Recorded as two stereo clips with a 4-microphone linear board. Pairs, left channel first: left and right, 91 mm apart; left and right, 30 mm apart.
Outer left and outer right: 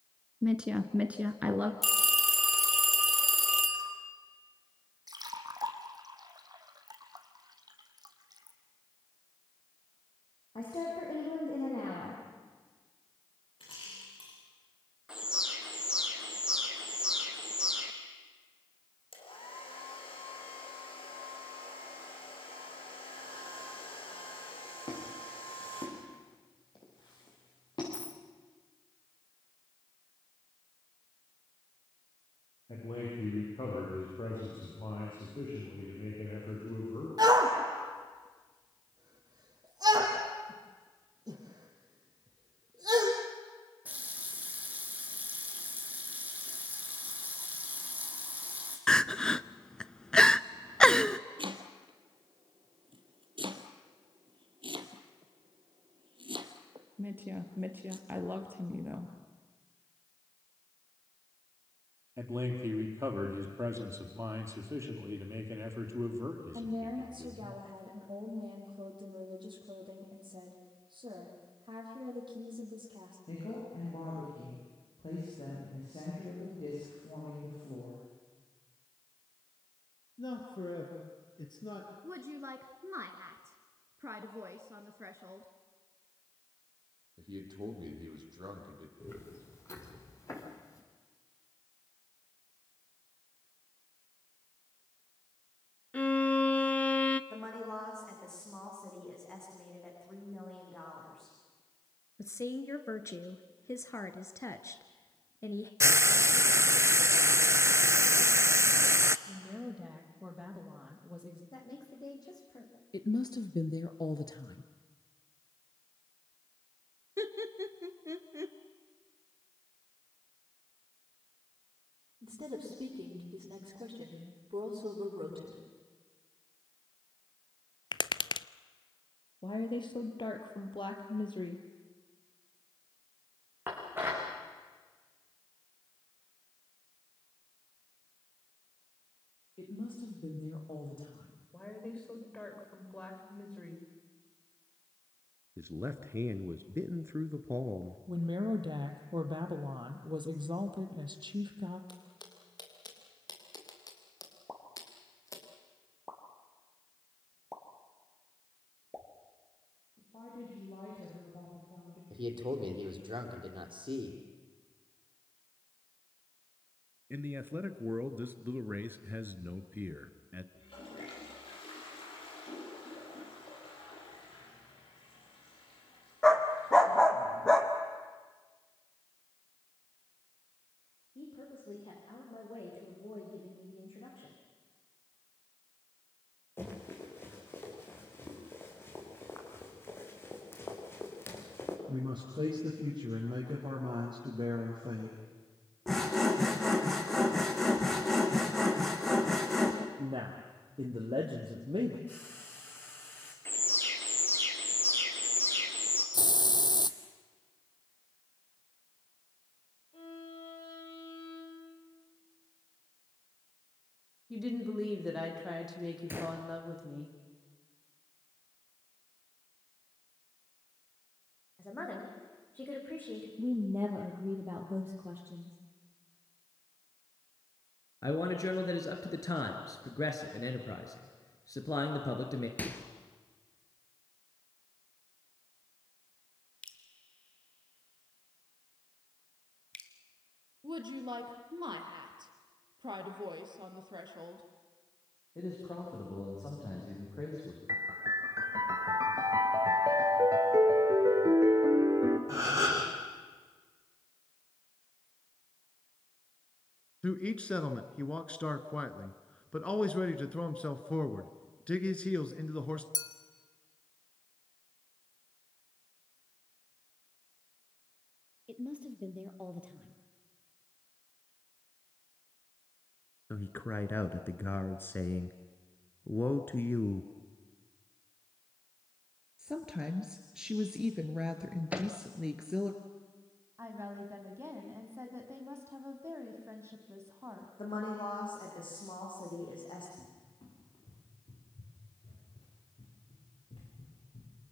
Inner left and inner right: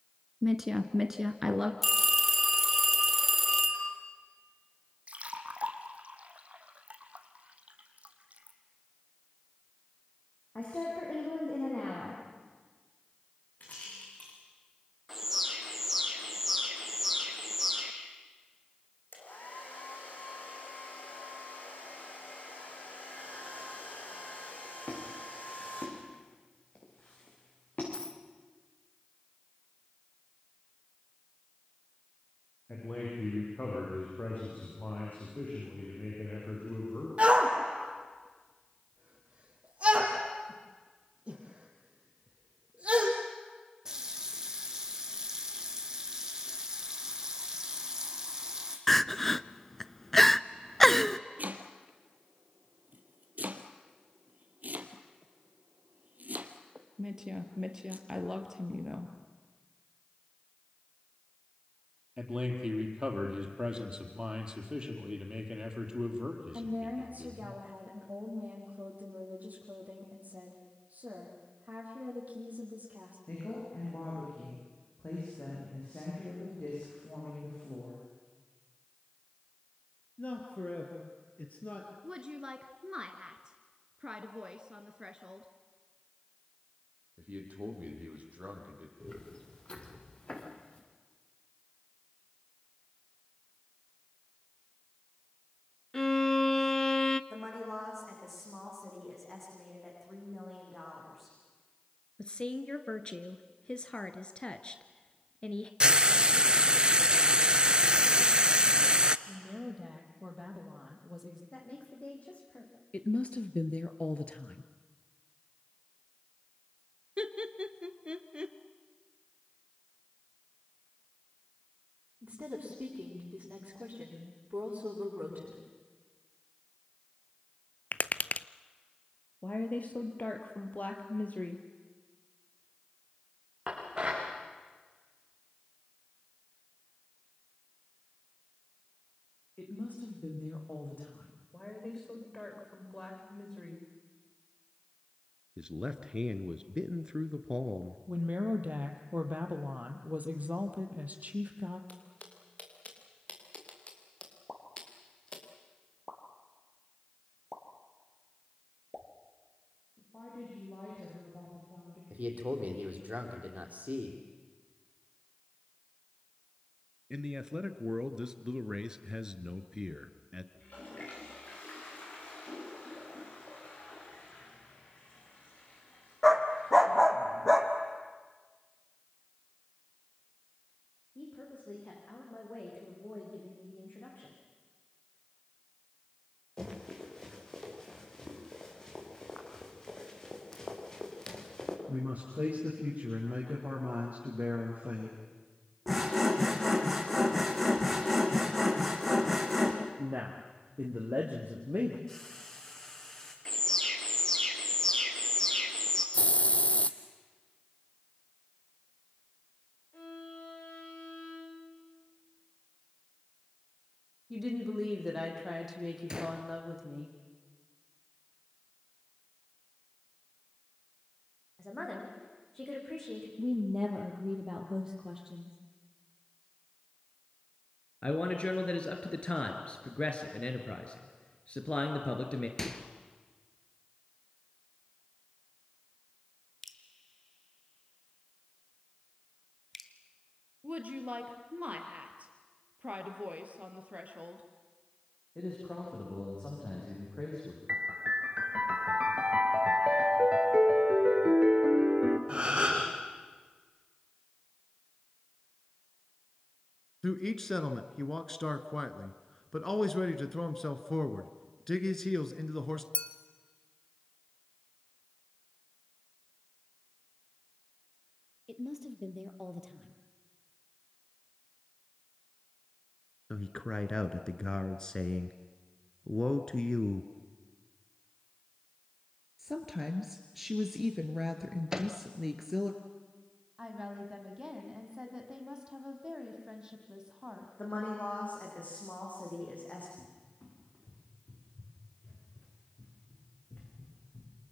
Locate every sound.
0.4 s a woman speaking: 5° right (ahead or behind), 1.3 m; by 1.7 s 15° right (ahead or behind), 1.4 m
1.8 s a phone ringing: centre (ahead or behind), 2.5 m
5.1 s a splash: 45° right (ahead or behind), 1.9 m
10.6 s a woman speaking: 65° left (ahead or behind), 6 m
13.6 s a rattle: 70° left (ahead or behind), 8.5 m
15.1 s an alarm: 10° right (ahead or behind), 3 m
19.1 s a hair dryer: 75° left (ahead or behind), 4.5 m
24.9 s a squeak: 55° left (ahead or behind), 8 m
27.9 s a dropped coin: 25° left (ahead or behind), 1.0 m
32.7 s a man speaking: 70° left (ahead or behind), 7 m
37.2 s a shout: 45° right (ahead or behind), 3 m
43.9 s a running tap: 15° right (ahead or behind), 3 m
48.9 s crying: 10° left (ahead or behind), 0.5 m
51.4 s chopping: 65° right (ahead or behind), 1.7 m
57.0 s a woman speaking: 20° right (ahead or behind), 2.5 m
62.2 s a man speaking: 30° right (ahead or behind), 4 m
66.5 s a woman speaking: 60° right (ahead or behind), 5 m
73.3 s a woman speaking: 80° left, 10 m
80.2 s a man speaking: 50° left (ahead or behind), 3 m
82.0 s a woman speaking: 30° right (ahead or behind), 1.5 m
87.2 s a man speaking: 50° right (ahead or behind), 5 m
89.0 s footsteps: 25° left (ahead or behind), 5 m; by 90.8 s 40° left (ahead or behind), 6 m
95.9 s a violin: 15° left (ahead or behind), 0.7 m
97.3 s a woman speaking: 10° left (ahead or behind), 10 m
102.2 s a woman speaking: 30° left (ahead or behind), 1.6 m
105.8 s frying: 30° right (ahead or behind), 0.5 m
109.3 s a woman speaking: 10° right (ahead or behind), 4.5 m
111.5 s a woman speaking: 45° left (ahead or behind), 6 m
112.9 s a woman speaking: 45° left (ahead or behind), 1.6 m
117.2 s laughter: 35° right (ahead or behind), 1.2 m
122.2 s a woman speaking: 60° right (ahead or behind), 8.5 m
127.9 s tapping: 55° left (ahead or behind), 0.6 m
129.4 s a woman speaking: 60° left (ahead or behind), 3 m
133.7 s dishes clattering: 20° right (ahead or behind), 7 m
139.6 s a woman speaking: 70° left (ahead or behind), 6.5 m
141.5 s a woman speaking: 15° left (ahead or behind), 9 m
145.6 s a man speaking: 30° right (ahead or behind), 1.3 m
148.1 s a woman speaking: 55° right (ahead or behind), 2.5 m
151.9 s footsteps: 55° left (ahead or behind), 5 m; by 155.4 s 35° left (ahead or behind), 5 m
154.5 s a pop: 5° right (ahead or behind), 3 m
160.0 s a woman speaking: 65° left (ahead or behind), 8.5 m
162.1 s a man speaking: 65° right (ahead or behind), 4 m
167.1 s a man speaking: 25° right (ahead or behind), 1.3 m
170.5 s a toilet flushing: 70° left (ahead or behind), 8.5 m
176.2 s a dog barking: 5° left (ahead or behind), 2.5 m
181.2 s a woman speaking: 75° left (ahead or behind), 6.5 m
186.6 s running footsteps: 25° left (ahead or behind), 8 m
191.9 s a man speaking: 55° right (ahead or behind), 5.5 m
195.9 s sawing: 5° left (ahead or behind), 3.5 m
200.0 s a man speaking: 70° right (ahead or behind), 3 m
202.1 s frying: 20° left (ahead or behind), 6 m
203.4 s an alarm: 25° left (ahead or behind), 2.5 m
206.1 s a hiss: 50° left (ahead or behind), 0.8 m
209.9 s a violin: 80° left, 5.5 m
214.3 s a woman speaking: 5° right (ahead or behind), 5 m
216.1 s a gunshot: 25° right (ahead or behind), 2 m
221.6 s a woman speaking: 20° left (ahead or behind), 7 m
223.4 s a woman speaking: 20° right (ahead or behind), 3 m
228.0 s a man speaking: 40° left (ahead or behind), 2 m
232.6 s a microwave: 20° left (ahead or behind), 1.8 m
236.6 s dripping: 10° left (ahead or behind), 1.4 m
240.6 s a woman speaking: 55° right (ahead or behind), 3 m
245.3 s a man speaking: 40° left (ahead or behind), 7 m
247.7 s a piano: 40° right (ahead or behind), 1.6 m
252.3 s a gasp: 35° right (ahead or behind), 7 m
257.0 s a man speaking: 10° left (ahead or behind), 1.3 m
262.9 s a clink: 45° left (ahead or behind), 1.3 m
268.5 s a woman speaking: 15° right (ahead or behind), 2.5 m
273.3 s a man speaking: 25° left (ahead or behind), 1.2 m
279.4 s a woman speaking: 10° right (ahead or behind), 1.6 m
281.7 s a microwave: 15° right (ahead or behind), 1.6 m
283.6 s a woman speaking: 30° right (ahead or behind), 4.5 m
287.6 s a woman speaking: 60° left (ahead or behind), 5.5 m
290.0 s a cupboard door: 70° left (ahead or behind), 9 m